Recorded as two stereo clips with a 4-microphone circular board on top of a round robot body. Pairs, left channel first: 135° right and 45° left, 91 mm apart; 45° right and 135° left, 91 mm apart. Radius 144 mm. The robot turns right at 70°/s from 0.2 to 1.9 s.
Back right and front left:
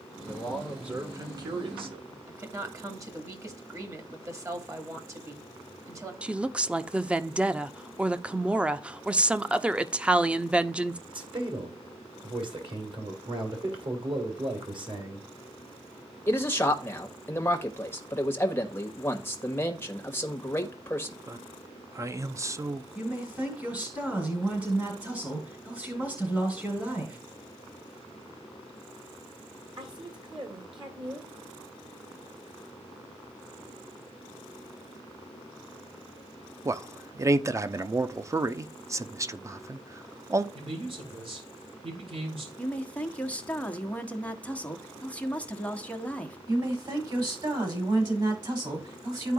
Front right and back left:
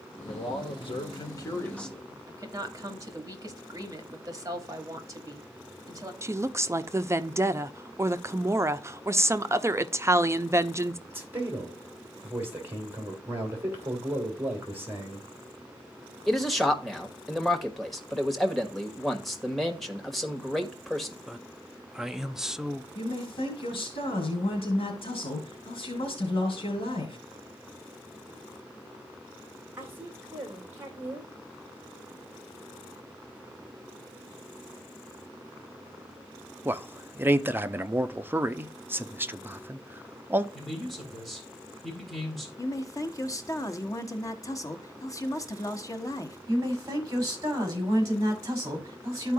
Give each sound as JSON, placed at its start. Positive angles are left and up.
{"t": 0.2, "sound": "a man speaking", "azimuth_deg": -75, "distance_m": 1.9}
{"t": 2.3, "sound": "a woman speaking", "azimuth_deg": 90, "distance_m": 1.9}
{"t": 6.2, "sound": "a woman speaking", "azimuth_deg": 115, "distance_m": 0.8}
{"t": 11.1, "sound": "a man speaking", "azimuth_deg": 70, "distance_m": 3.0}
{"t": 16.3, "sound": "a man speaking", "azimuth_deg": -130, "distance_m": 1.3}
{"t": 21.3, "sound": "a man speaking", "azimuth_deg": 55, "distance_m": 0.8}
{"t": 22.9, "sound": "a man speaking", "azimuth_deg": -30, "distance_m": 3.0}
{"t": 29.8, "sound": "a woman speaking", "azimuth_deg": 70, "distance_m": 2.5}
{"t": 36.6, "sound": "a man speaking", "azimuth_deg": 80, "distance_m": 0.8}
{"t": 40.5, "sound": "a man speaking", "azimuth_deg": 45, "distance_m": 4.0}
{"t": 42.6, "sound": "a man speaking", "azimuth_deg": -70, "distance_m": 1.4}
{"t": 46.5, "sound": "a man speaking", "azimuth_deg": 80, "distance_m": 3.5}